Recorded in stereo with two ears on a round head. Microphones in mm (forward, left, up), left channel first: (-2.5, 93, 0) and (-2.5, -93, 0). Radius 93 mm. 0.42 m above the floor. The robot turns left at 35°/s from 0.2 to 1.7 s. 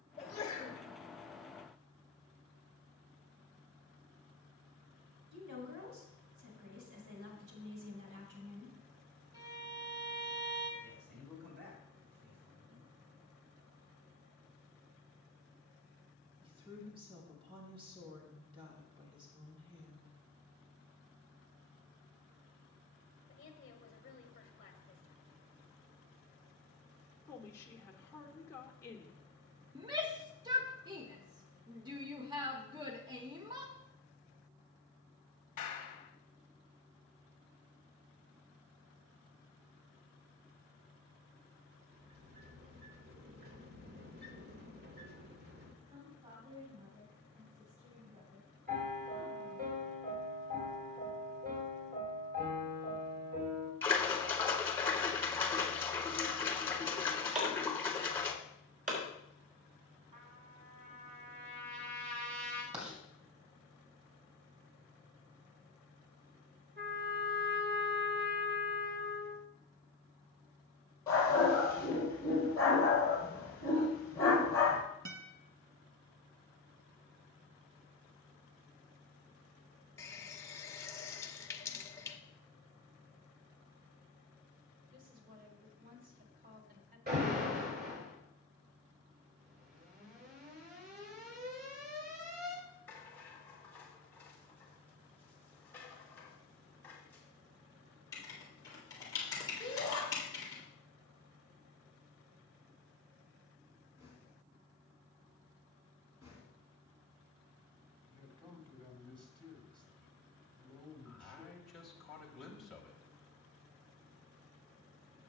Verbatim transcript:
Do you know, girls? Said Grace as they left the gymnasium that afternoon. Yes, and he will come back, faithful woman. He threw himself upon his sword and died by his own hand. But Anthea was a really first-class sister. Only she had hardly got any. Mister Penis, do you have good aim? Some father and mother and sister and brother. This is what I would once have called an epic. You have come to that mysterious thing. Alone. I just caught a glimpse of it.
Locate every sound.
0.2 s a sneeze: 30° left (ahead or behind), 1.4 m; by 0.8 s 35° left (ahead or behind), 1.4 m
5.3 s a woman speaking: 60° right (ahead or behind), 4 m
9.3 s a violin: 20° right (ahead or behind), 1.8 m
10.8 s a man speaking: 55° right (ahead or behind), 4.5 m
16.4 s a woman speaking: 25° right (ahead or behind), 1.9 m
23.3 s a woman speaking: 35° left (ahead or behind), 1.3 m
27.3 s a woman speaking: 15° left (ahead or behind), 1.0 m
29.8 s a shout: 20° right (ahead or behind), 0.7 m
35.6 s a clap: 35° left (ahead or behind), 1.9 m
41.9 s a sliding door: 50° right (ahead or behind), 1.2 m
45.9 s a woman speaking: 35° right (ahead or behind), 4.5 m
48.7 s a piano: 45° right (ahead or behind), 2.5 m
53.8 s a splash: 10° left (ahead or behind), 1.2 m
57.4 s chopping: 40° right (ahead or behind), 4.5 m
60.1 s a trumpet: 40° right (ahead or behind), 2.5 m
62.7 s writing: 35° right (ahead or behind), 3 m
66.8 s a trumpet: 50° right (ahead or behind), 1.3 m
71.1 s a dog barking: 15° left (ahead or behind), 4.5 m
75.0 s a guitar: 60° right (ahead or behind), 1.1 m
80.0 s a running tap: 15° left (ahead or behind), 0.7 m
84.9 s a woman speaking: 45° right (ahead or behind), 1.8 m
87.1 s an alarm: 45° right (ahead or behind), 4.5 m
92.9 s a rattle: 10° left (ahead or behind), 2.5 m
98.1 s writing: 15° left (ahead or behind), 3 m
99.6 s a shout: 25° left (ahead or behind), 3 m
104.0 s knocking: 15° right (ahead or behind), 2.5 m
108.1 s a man speaking: 25° right (ahead or behind), 2 m
111.0 s a man speaking: centre (ahead or behind), 2 m